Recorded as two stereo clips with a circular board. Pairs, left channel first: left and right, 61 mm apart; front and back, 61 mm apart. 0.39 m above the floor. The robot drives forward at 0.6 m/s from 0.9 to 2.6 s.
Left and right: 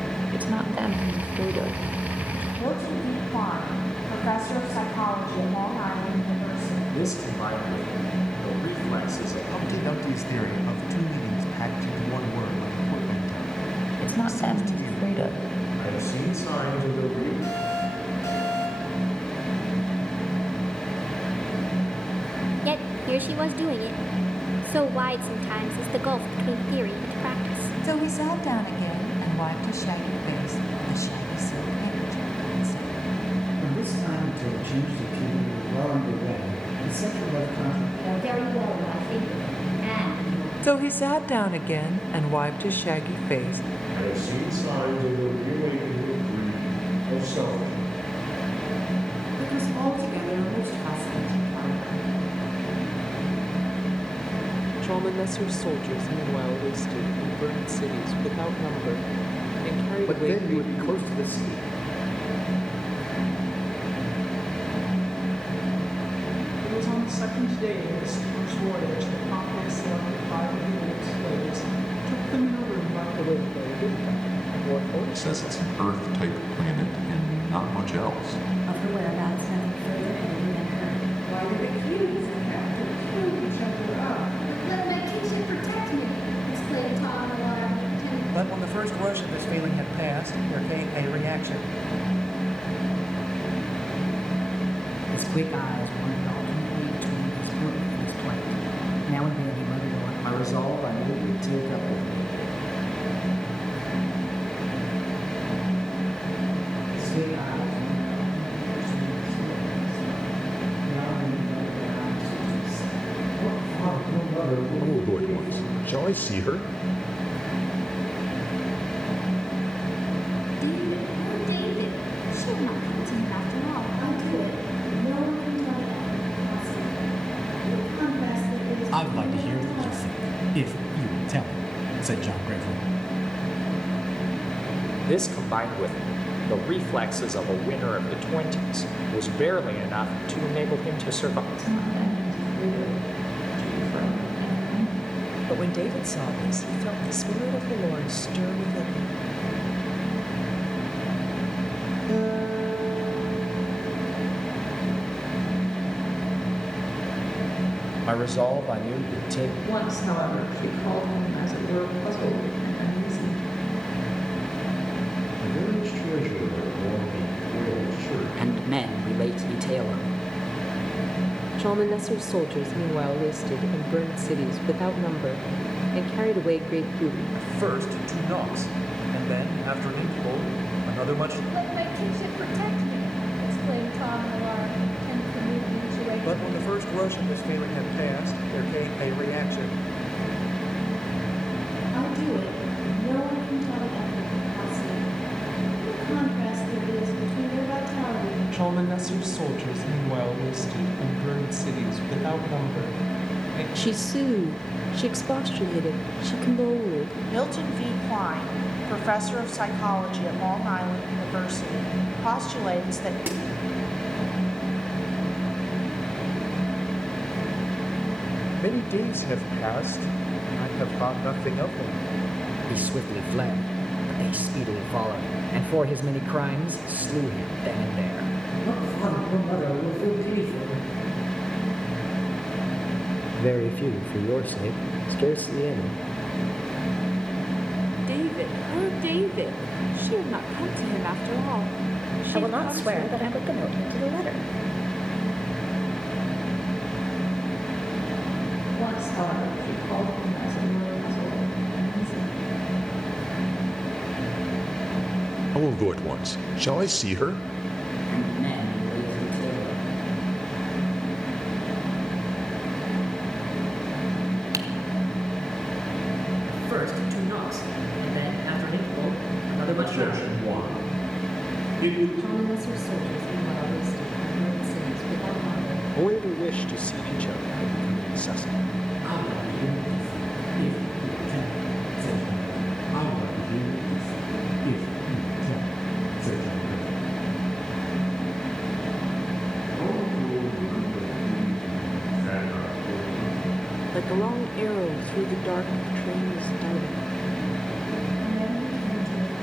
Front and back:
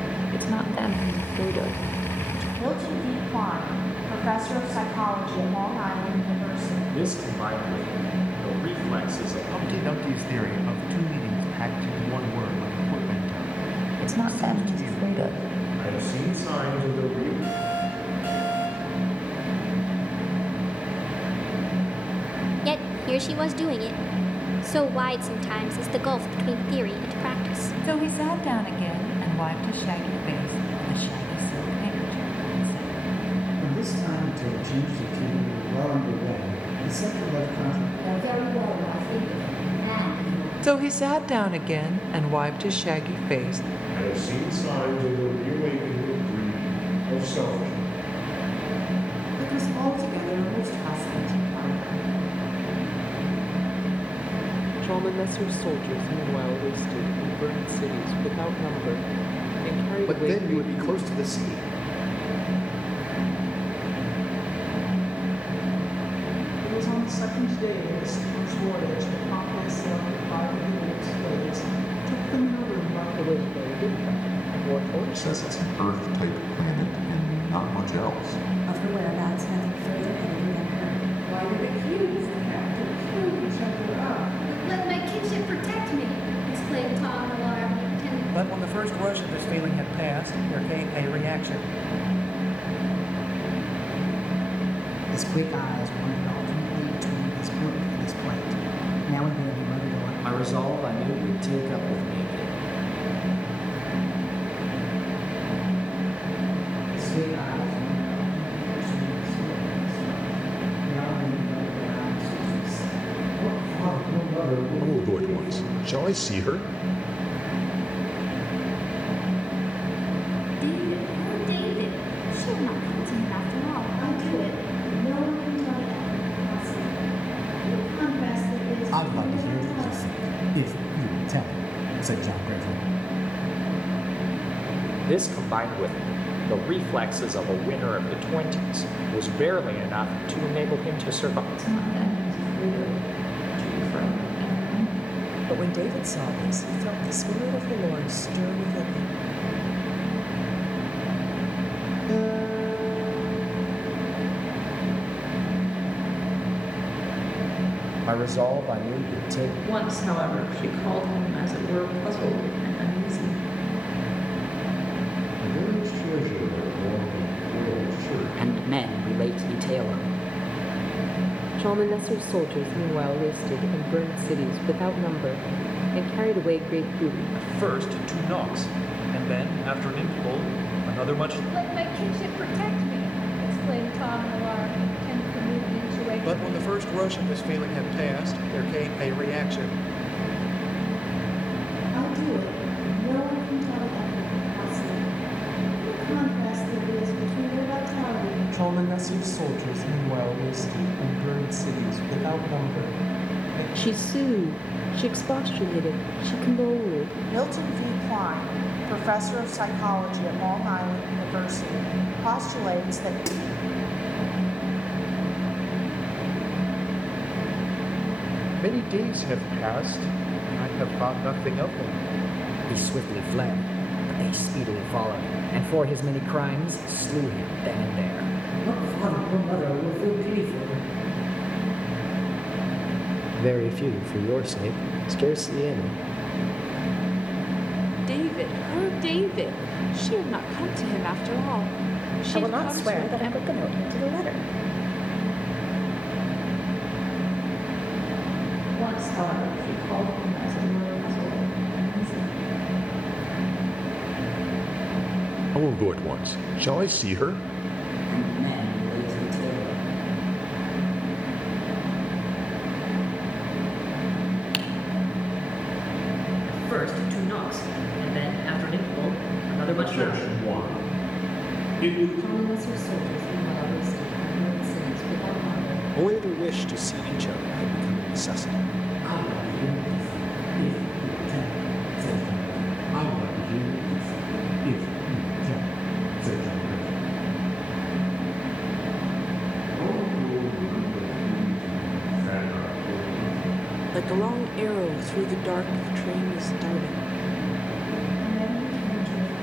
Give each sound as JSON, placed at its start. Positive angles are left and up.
{"t": 0.3, "sound": "a woman speaking", "azimuth_deg": -45, "distance_m": 1.6}
{"t": 2.6, "sound": "a woman speaking", "azimuth_deg": 100, "distance_m": 2.5}
{"t": 6.9, "sound": "a man speaking", "azimuth_deg": 110, "distance_m": 4.5}
{"t": 9.5, "sound": "a man speaking", "azimuth_deg": 120, "distance_m": 2.5}
{"t": 14.0, "sound": "a woman speaking", "azimuth_deg": 145, "distance_m": 2.0}
{"t": 15.8, "sound": "a man speaking", "azimuth_deg": 125, "distance_m": 6.0}
{"t": 17.4, "sound": "an alarm", "azimuth_deg": 125, "distance_m": 7.0}
{"t": 22.6, "sound": "a woman speaking", "azimuth_deg": -100, "distance_m": 0.9}
{"t": 27.8, "sound": "a woman speaking", "azimuth_deg": 65, "distance_m": 2.0}
{"t": 33.6, "sound": "a man speaking", "azimuth_deg": -145, "distance_m": 6.5}
{"t": 38.0, "sound": "a woman speaking", "azimuth_deg": -165, "distance_m": 7.0}
{"t": 40.6, "sound": "a woman speaking", "azimuth_deg": 120, "distance_m": 1.0}
{"t": 43.9, "sound": "a man speaking", "azimuth_deg": -105, "distance_m": 9.5}
{"t": 49.4, "sound": "a woman speaking", "azimuth_deg": -140, "distance_m": 4.5}
{"t": 54.8, "sound": "a woman speaking", "azimuth_deg": 20, "distance_m": 1.0}
{"t": 60.1, "sound": "a man speaking", "azimuth_deg": 95, "distance_m": 1.5}
{"t": 66.6, "sound": "a woman speaking", "azimuth_deg": -25, "distance_m": 3.5}
{"t": 73.2, "sound": "a man speaking", "azimuth_deg": 70, "distance_m": 1.2}
{"t": 75.2, "sound": "a man speaking", "azimuth_deg": 0, "distance_m": 3.0}
{"t": 78.7, "sound": "a woman speaking", "azimuth_deg": -150, "distance_m": 3.5}
{"t": 81.2, "sound": "a woman speaking", "azimuth_deg": 140, "distance_m": 8.5}
{"t": 84.7, "sound": "a woman speaking", "azimuth_deg": 90, "distance_m": 7.5}
{"t": 88.3, "sound": "a man speaking", "azimuth_deg": -130, "distance_m": 1.8}
{"t": 95.1, "sound": "a man speaking", "azimuth_deg": 30, "distance_m": 3.0}
{"t": 100.2, "sound": "a man speaking", "azimuth_deg": 95, "distance_m": 3.5}
{"t": 106.9, "sound": "a man speaking", "azimuth_deg": -80, "distance_m": 6.5}
{"t": 113.4, "sound": "a man speaking", "azimuth_deg": 140, "distance_m": 7.0}
{"t": 114.8, "sound": "a man speaking", "azimuth_deg": 85, "distance_m": 1.0}
{"t": 120.6, "sound": "a woman speaking", "azimuth_deg": 55, "distance_m": 4.5}
{"t": 124.0, "sound": "a woman speaking", "azimuth_deg": -75, "distance_m": 9.5}
{"t": 128.9, "sound": "a man speaking", "azimuth_deg": -175, "distance_m": 2.0}
{"t": 135.1, "sound": "a man speaking", "azimuth_deg": 150, "distance_m": 1.4}
{"t": 141.5, "sound": "a woman speaking", "azimuth_deg": -75, "distance_m": 5.0}
{"t": 145.5, "sound": "a woman speaking", "azimuth_deg": 170, "distance_m": 1.4}
{"t": 152.1, "sound": "a guitar", "azimuth_deg": -80, "distance_m": 8.5}
{"t": 158.0, "sound": "a man speaking", "azimuth_deg": 175, "distance_m": 1.7}
{"t": 159.7, "sound": "a woman speaking", "azimuth_deg": 90, "distance_m": 6.0}
{"t": 165.4, "sound": "a man speaking", "azimuth_deg": 180, "distance_m": 7.5}
{"t": 168.4, "sound": "a man speaking", "azimuth_deg": -150, "distance_m": 1.3}
{"t": 171.6, "sound": "a woman speaking", "azimuth_deg": -160, "distance_m": 0.9}
{"t": 177.3, "sound": "a man speaking", "azimuth_deg": -110, "distance_m": 2.0}
{"t": 181.5, "sound": "a woman speaking", "azimuth_deg": -110, "distance_m": 1.5}
{"t": 186.2, "sound": "a man speaking", "azimuth_deg": 85, "distance_m": 1.8}
{"t": 191.9, "sound": "a woman speaking", "azimuth_deg": -170, "distance_m": 8.0}
{"t": 198.5, "sound": "a woman speaking", "azimuth_deg": -170, "distance_m": 2.5}
{"t": 203.8, "sound": "a woman speaking", "azimuth_deg": -5, "distance_m": 0.8}
{"t": 207.3, "sound": "a woman speaking", "azimuth_deg": 170, "distance_m": 2.0}
{"t": 213.3, "sound": "a snare drum", "azimuth_deg": -35, "distance_m": 2.5}
{"t": 218.6, "sound": "a man speaking", "azimuth_deg": 125, "distance_m": 1.4}
{"t": 222.7, "sound": "a man speaking", "azimuth_deg": -140, "distance_m": 1.0}
{"t": 228.6, "sound": "a man speaking", "azimuth_deg": 125, "distance_m": 7.0}
{"t": 233.4, "sound": "a man speaking", "azimuth_deg": 105, "distance_m": 1.3}
{"t": 238.1, "sound": "a woman speaking", "azimuth_deg": -75, "distance_m": 1.0}
{"t": 242.3, "sound": "a woman speaking", "azimuth_deg": -140, "distance_m": 1.9}
{"t": 248.8, "sound": "a woman speaking", "azimuth_deg": 135, "distance_m": 7.5}
{"t": 255.6, "sound": "a man speaking", "azimuth_deg": -175, "distance_m": 0.8}
{"t": 258.1, "sound": "a man speaking", "azimuth_deg": 155, "distance_m": 7.0}
{"t": 264.5, "sound": "typing on a keyboard", "azimuth_deg": -70, "distance_m": 1.4}
{"t": 266.5, "sound": "a man speaking", "azimuth_deg": -70, "distance_m": 5.0}
{"t": 269.8, "sound": "a man speaking", "azimuth_deg": -65, "distance_m": 10.0}
{"t": 272.2, "sound": "a woman speaking", "azimuth_deg": -20, "distance_m": 3.0}
{"t": 275.9, "sound": "a man speaking", "azimuth_deg": 90, "distance_m": 0.9}
{"t": 279.0, "sound": "a man speaking", "azimuth_deg": -140, "distance_m": 6.0}
{"t": 282.9, "sound": "a man speaking", "azimuth_deg": 115, "distance_m": 3.5}
{"t": 289.7, "sound": "a man speaking", "azimuth_deg": 175, "distance_m": 5.0}
{"t": 293.9, "sound": "a woman speaking", "azimuth_deg": 95, "distance_m": 1.0}
{"t": 298.2, "sound": "a woman speaking", "azimuth_deg": -75, "distance_m": 6.5}